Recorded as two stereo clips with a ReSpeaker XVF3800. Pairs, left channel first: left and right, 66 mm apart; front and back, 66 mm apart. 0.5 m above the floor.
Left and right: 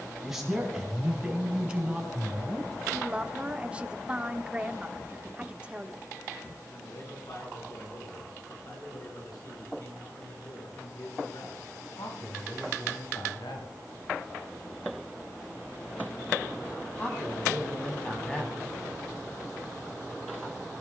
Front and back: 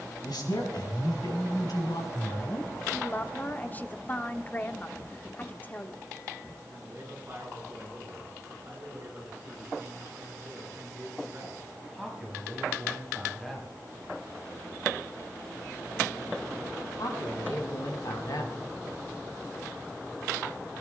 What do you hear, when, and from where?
0.2 s a man speaking: 5° right, 5 m; by 2.7 s 20° right, 4 m
2.9 s a woman speaking: 35° right, 1.0 m
6.7 s a man speaking: 115° left, 8 m
11.9 s a man speaking: 90° left, 4 m
16.9 s a man speaking: 20° left, 4.5 m